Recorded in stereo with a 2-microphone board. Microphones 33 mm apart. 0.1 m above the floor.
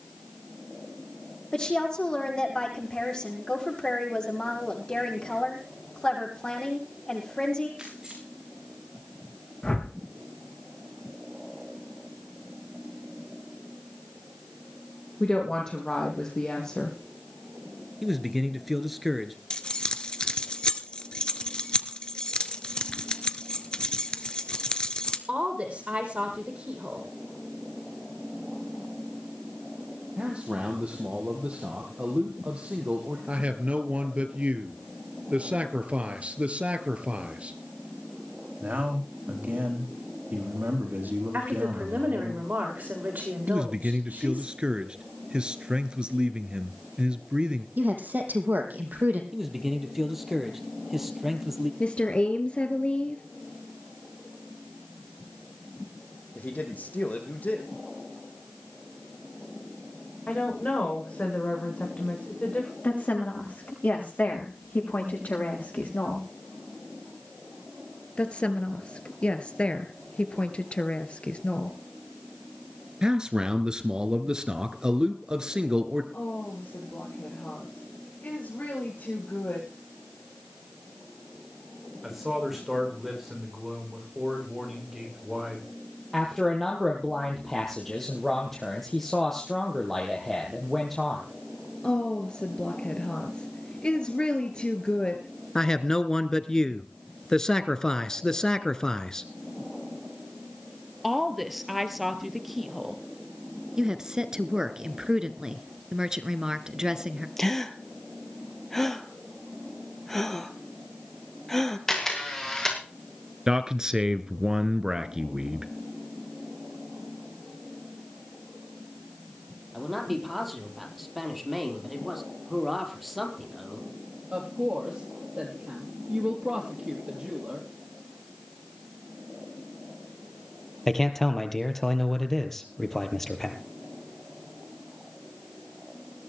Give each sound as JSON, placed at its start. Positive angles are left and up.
{"t": 1.5, "sound": "a woman speaking", "side_deg": 30, "distance_m": 6.0}
{"t": 7.8, "sound": "keys jangling", "side_deg": -25, "distance_m": 6.5}
{"t": 9.6, "sound": "a whoosh", "side_deg": 30, "distance_m": 5.5}
{"t": 15.2, "sound": "a woman speaking", "side_deg": 20, "distance_m": 4.5}
{"t": 18.0, "sound": "a man speaking", "side_deg": -5, "distance_m": 1.7}
{"t": 19.5, "sound": "keys jangling", "side_deg": 30, "distance_m": 1.3}
{"t": 25.3, "sound": "a woman speaking", "side_deg": -40, "distance_m": 3.5}
{"t": 30.2, "sound": "a man speaking", "side_deg": -40, "distance_m": 3.0}
{"t": 33.3, "sound": "a man speaking", "side_deg": -45, "distance_m": 1.9}
{"t": 38.6, "sound": "a man speaking", "side_deg": -75, "distance_m": 5.0}
{"t": 41.3, "sound": "a woman speaking", "side_deg": -70, "distance_m": 7.5}
{"t": 43.5, "sound": "a man speaking", "side_deg": -30, "distance_m": 1.3}
{"t": 47.8, "sound": "a woman speaking", "side_deg": -70, "distance_m": 4.0}
{"t": 49.3, "sound": "a man speaking", "side_deg": -5, "distance_m": 2.5}
{"t": 51.8, "sound": "a woman speaking", "side_deg": 40, "distance_m": 1.7}
{"t": 56.4, "sound": "a man speaking", "side_deg": 55, "distance_m": 4.0}
{"t": 60.3, "sound": "a woman speaking", "side_deg": 40, "distance_m": 9.5}
{"t": 62.8, "sound": "a woman speaking", "side_deg": 65, "distance_m": 6.5}
{"t": 68.2, "sound": "a woman speaking", "side_deg": 40, "distance_m": 1.9}
{"t": 73.0, "sound": "a man speaking", "side_deg": -25, "distance_m": 1.2}
{"t": 76.1, "sound": "a woman speaking", "side_deg": 65, "distance_m": 9.5}
{"t": 82.0, "sound": "a man speaking", "side_deg": -5, "distance_m": 8.5}
{"t": 86.1, "sound": "a man speaking", "side_deg": 10, "distance_m": 3.0}
{"t": 91.8, "sound": "a woman speaking", "side_deg": 30, "distance_m": 1.7}
{"t": 95.5, "sound": "a man speaking", "side_deg": 20, "distance_m": 1.1}
{"t": 101.0, "sound": "a woman speaking", "side_deg": -5, "distance_m": 1.9}
{"t": 103.8, "sound": "a woman speaking", "side_deg": -20, "distance_m": 1.2}
{"t": 107.4, "sound": "a gasp", "side_deg": 10, "distance_m": 1.4}
{"t": 111.9, "sound": "a camera shutter", "side_deg": 15, "distance_m": 6.0}
{"t": 113.5, "sound": "a man speaking", "side_deg": -20, "distance_m": 1.2}
{"t": 119.7, "sound": "a man speaking", "side_deg": 0, "distance_m": 4.5}
{"t": 124.3, "sound": "a woman speaking", "side_deg": -30, "distance_m": 3.5}
{"t": 130.9, "sound": "a man speaking", "side_deg": 10, "distance_m": 2.5}